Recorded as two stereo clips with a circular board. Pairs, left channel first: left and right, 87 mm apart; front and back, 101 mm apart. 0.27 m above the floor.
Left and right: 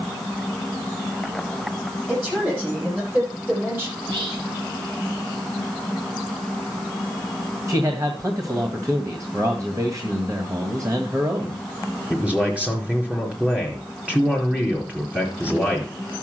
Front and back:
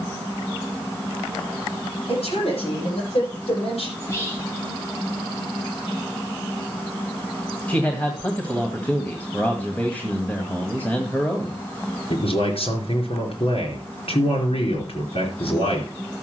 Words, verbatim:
Eternity in the fifth dimension. She had had plentiful opportunities for observation in their homes and her own. It was like something from a play, too unreal to affect his life.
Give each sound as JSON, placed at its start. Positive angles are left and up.
{"t": 2.1, "sound": "a woman speaking", "azimuth_deg": -15, "distance_m": 9.5}
{"t": 4.0, "sound": "whispering", "azimuth_deg": -65, "distance_m": 7.0}
{"t": 7.7, "sound": "a man speaking", "azimuth_deg": -65, "distance_m": 1.9}
{"t": 12.1, "sound": "a man speaking", "azimuth_deg": -15, "distance_m": 4.0}